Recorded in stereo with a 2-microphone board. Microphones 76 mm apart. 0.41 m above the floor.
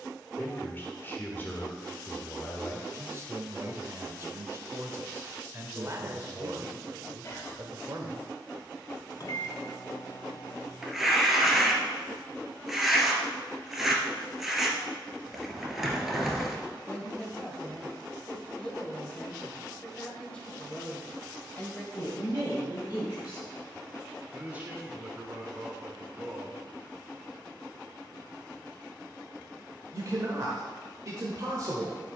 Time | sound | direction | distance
0.4 | a man speaking | 25° left (ahead or behind) | 1.4 m
2.9 | a man speaking | 35° right (ahead or behind) | 1.2 m
5.8 | a man speaking | 40° right (ahead or behind) | 1.0 m
7.2 | whispering | 35° left (ahead or behind) | 1.5 m
9.1 | a microwave | 55° left (ahead or behind) | 1.0 m
10.8 | tearing paper | 5° right (ahead or behind) | 1.2 m
16.9 | a woman speaking | 15° left (ahead or behind) | 2.0 m
21.9 | a woman speaking | 50° left (ahead or behind) | 3.5 m
24.3 | a man speaking | 20° right (ahead or behind) | 1.3 m
29.9 | a man speaking | 45° right (ahead or behind) | 1.2 m